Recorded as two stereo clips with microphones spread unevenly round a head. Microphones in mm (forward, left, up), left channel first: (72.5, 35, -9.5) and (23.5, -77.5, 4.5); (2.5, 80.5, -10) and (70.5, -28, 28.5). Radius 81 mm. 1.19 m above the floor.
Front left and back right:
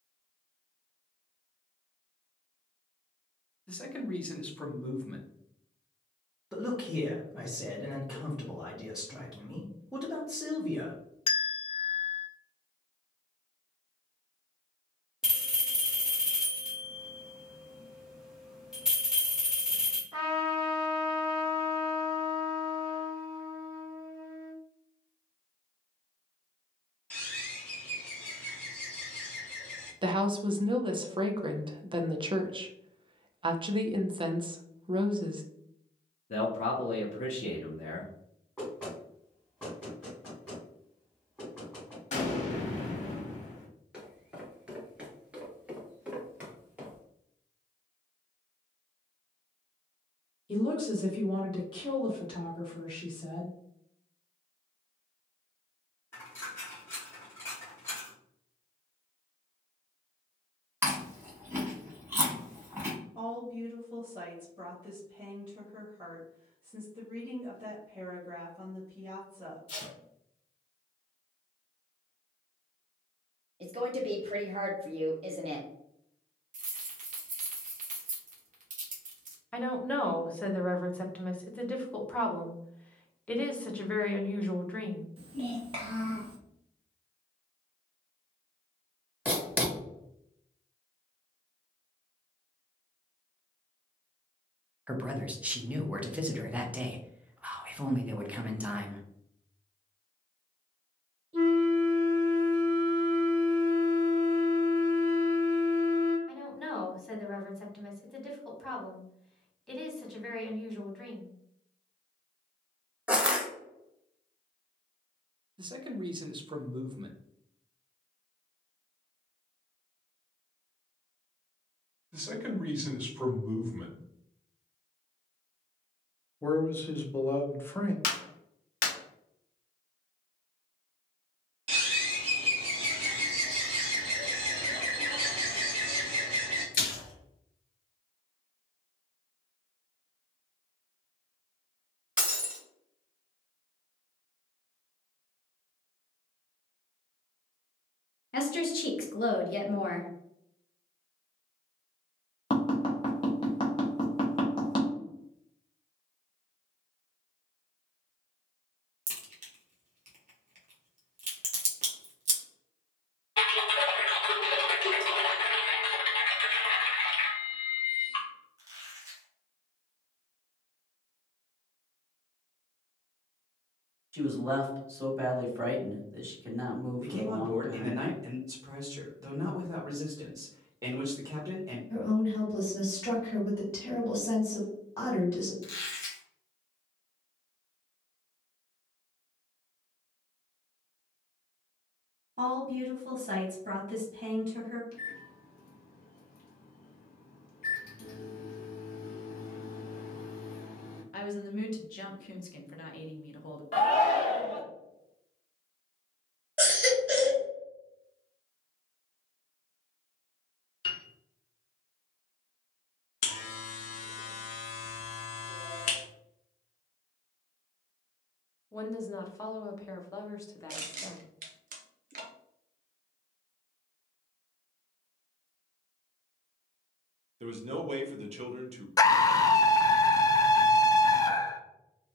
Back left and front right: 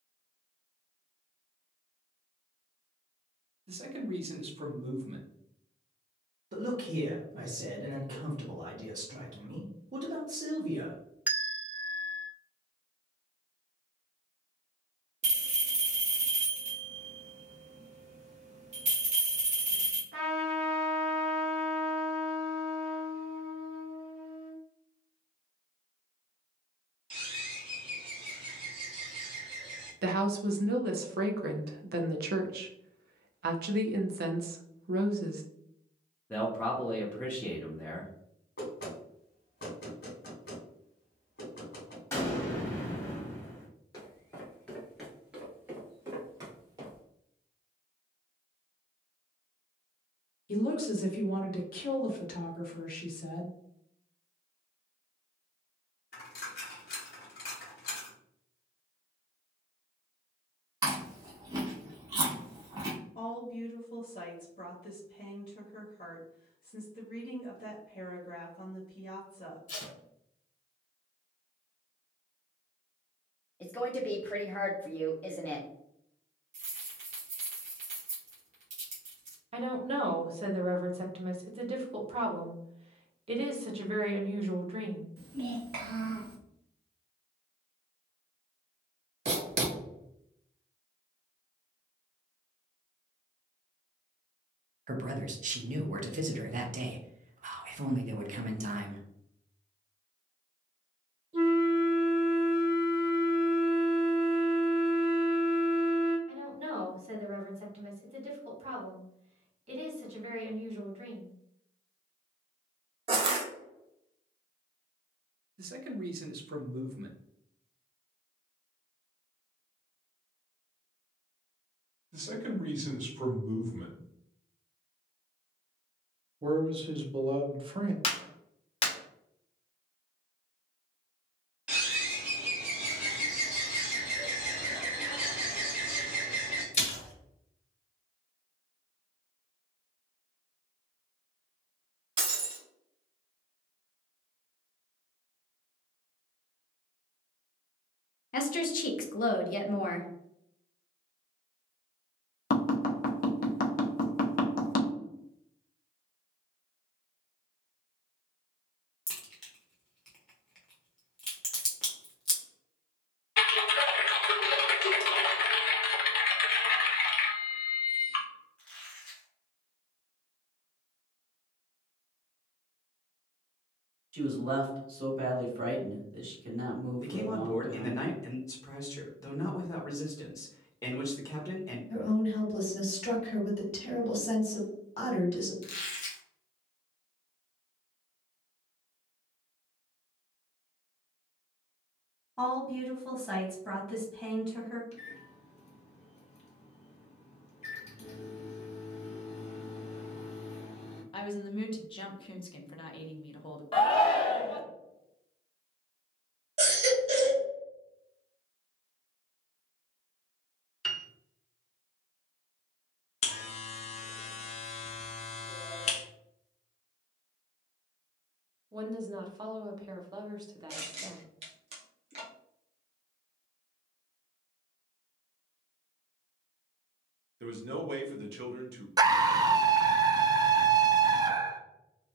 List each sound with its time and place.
3.7 s a man speaking: 10° right, 0.8 m
6.5 s a man speaking: 25° right, 0.9 m
11.3 s a bell: 25° left, 0.6 m
15.2 s a bell: 30° right, 1.0 m
20.1 s a trumpet: 55° right, 1.2 m
27.1 s a bird: 10° right, 1.4 m
30.0 s a woman speaking: 60° right, 0.6 m
36.3 s a man speaking: 50° left, 0.6 m
38.6 s knocking: 155° left, 1.2 m
42.1 s an explosion: 50° left, 1.3 m
43.9 s footsteps: 165° right, 1.2 m; by 47.1 s 45° right, 1.7 m
50.5 s a woman speaking: 130° left, 0.9 m
56.1 s a dropped coin: 145° left, 1.0 m
60.8 s chewing: 60° right, 1.4 m
63.1 s a woman speaking: 170° left, 0.9 m
69.7 s tape being pulled: 105° left, 1.3 m
73.6 s a woman speaking: 170° right, 0.5 m
76.5 s keys jangling: 100° right, 0.9 m
79.5 s a woman speaking: 10° right, 0.9 m
85.2 s a child speaking: 70° right, 1.3 m
89.2 s writing: 35° right, 1.6 m
94.9 s a man speaking: 30° right, 0.7 m
101.3 s a flute: 90° right, 1.6 m
106.3 s a woman speaking: 25° right, 1.5 m
113.1 s crushing: 35° right, 0.8 m
115.6 s a man speaking: 60° right, 0.6 m
122.1 s a man speaking: 35° right, 1.5 m
126.4 s a man speaking: 5° right, 0.7 m
128.0 s a clap: 75° left, 0.9 m
131.7 s a bird: 120° right, 1.0 m
136.7 s a splash: 80° left, 1.3 m
142.2 s breaking glass: 35° right, 1.7 m
148.3 s a woman speaking: 105° left, 0.6 m
152.5 s tapping: 130° left, 0.6 m
159.1 s a crack: 160° right, 0.7 m
163.4 s typing on a keyboard: 125° left, 0.5 m
168.6 s a squeak: 130° right, 1.0 m
174.1 s a man speaking: 45° right, 1.4 m
177.0 s a man speaking: 175° left, 0.8 m
181.9 s a woman speaking: 135° left, 1.3 m
185.6 s a squeak: 125° left, 0.8 m
192.4 s a woman speaking: 155° right, 0.9 m
194.9 s a microwave: 80° left, 0.7 m
201.1 s a woman speaking: 80° left, 0.7 m
203.7 s a shout: 95° left, 0.8 m
206.6 s a baby crying: 35° right, 1.6 m
210.8 s a piano: 55° left, 0.5 m
213.2 s a buzzer: 80° left, 0.6 m
218.7 s a woman speaking: straight ahead, 0.7 m
220.7 s crushing: 115° right, 0.6 m
227.4 s a man speaking: 75° right, 0.6 m
229.0 s a scream: straight ahead, 0.5 m